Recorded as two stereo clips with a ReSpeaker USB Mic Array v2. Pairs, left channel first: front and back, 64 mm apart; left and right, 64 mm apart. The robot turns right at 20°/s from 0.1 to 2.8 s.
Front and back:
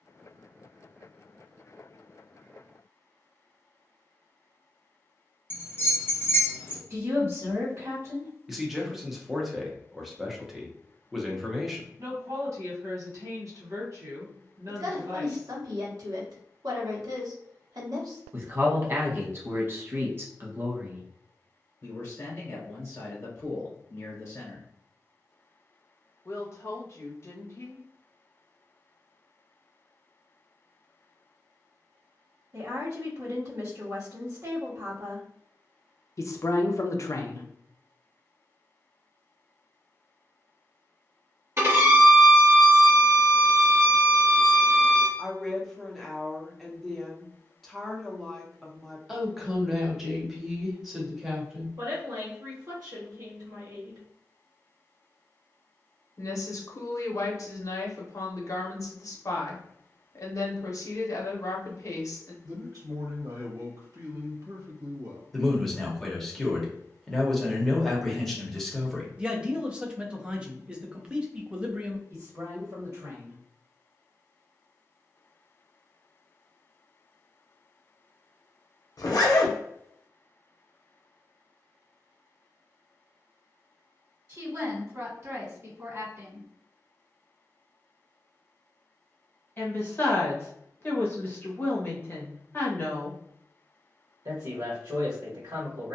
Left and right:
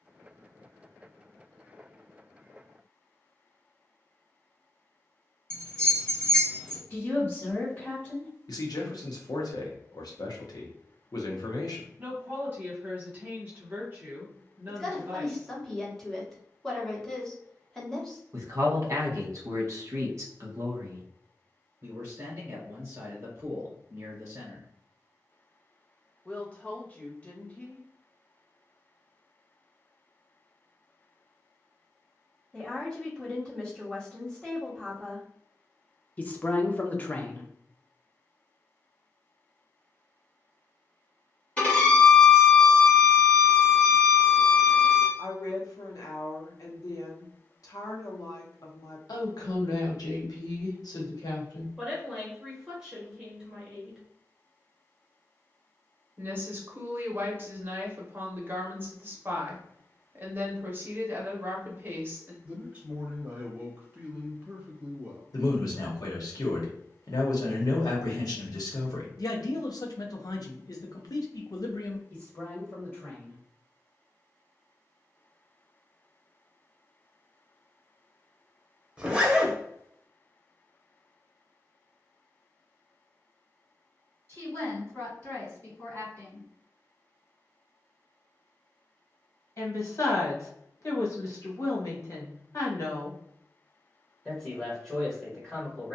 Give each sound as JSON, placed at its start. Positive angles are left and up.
{"t": 5.5, "sound": "a bell", "azimuth_deg": 25, "distance_m": 0.5}
{"t": 6.9, "sound": "a woman speaking", "azimuth_deg": 140, "distance_m": 1.6}
{"t": 8.5, "sound": "a man speaking", "azimuth_deg": 95, "distance_m": 0.7}
{"t": 12.0, "sound": "a woman speaking", "azimuth_deg": -150, "distance_m": 1.2}
{"t": 14.7, "sound": "a woman speaking", "azimuth_deg": 175, "distance_m": 1.0}
{"t": 18.3, "sound": "a man speaking", "azimuth_deg": -130, "distance_m": 0.9}
{"t": 21.8, "sound": "a man speaking", "azimuth_deg": -55, "distance_m": 0.8}
{"t": 26.2, "sound": "a woman speaking", "azimuth_deg": 30, "distance_m": 0.8}
{"t": 32.5, "sound": "a woman speaking", "azimuth_deg": 160, "distance_m": 1.2}
{"t": 36.2, "sound": "a man speaking", "azimuth_deg": 30, "distance_m": 0.5}
{"t": 41.6, "sound": "a violin", "azimuth_deg": 160, "distance_m": 1.6}
{"t": 45.2, "sound": "a woman speaking", "azimuth_deg": 85, "distance_m": 0.8}
{"t": 49.1, "sound": "a woman speaking", "azimuth_deg": 95, "distance_m": 0.9}
{"t": 51.8, "sound": "a woman speaking", "azimuth_deg": -170, "distance_m": 1.2}
{"t": 56.2, "sound": "a woman speaking", "azimuth_deg": -30, "distance_m": 0.7}
{"t": 62.4, "sound": "a man speaking", "azimuth_deg": -155, "distance_m": 1.3}
{"t": 65.3, "sound": "a man speaking", "azimuth_deg": 85, "distance_m": 0.9}
{"t": 69.2, "sound": "a man speaking", "azimuth_deg": 105, "distance_m": 0.6}
{"t": 72.1, "sound": "a man speaking", "azimuth_deg": 145, "distance_m": 1.5}
{"t": 79.0, "sound": "a zipper", "azimuth_deg": -15, "distance_m": 0.7}
{"t": 84.3, "sound": "a woman speaking", "azimuth_deg": 135, "distance_m": 1.5}
{"t": 89.6, "sound": "a woman speaking", "azimuth_deg": 55, "distance_m": 1.1}
{"t": 94.2, "sound": "a man speaking", "azimuth_deg": 180, "distance_m": 1.2}